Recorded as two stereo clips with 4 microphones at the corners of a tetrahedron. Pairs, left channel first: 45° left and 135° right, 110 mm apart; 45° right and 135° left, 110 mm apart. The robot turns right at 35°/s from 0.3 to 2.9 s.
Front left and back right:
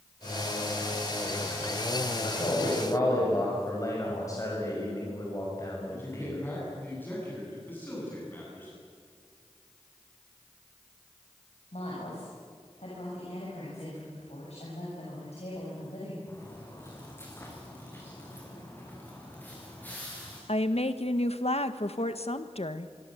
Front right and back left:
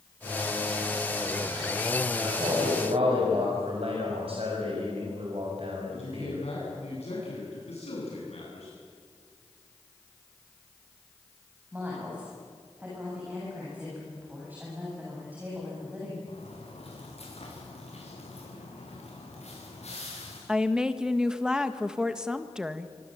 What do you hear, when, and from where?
2.2 s a man speaking: 80° left, 6.5 m; by 6.5 s 105° left, 6.5 m
5.9 s a man speaking: 30° right, 9 m
11.7 s a woman speaking: 60° left, 7.5 m
16.3 s footsteps: 20° right, 7.5 m; by 20.4 s 30° right, 9.5 m
20.5 s a woman speaking: 50° left, 1.6 m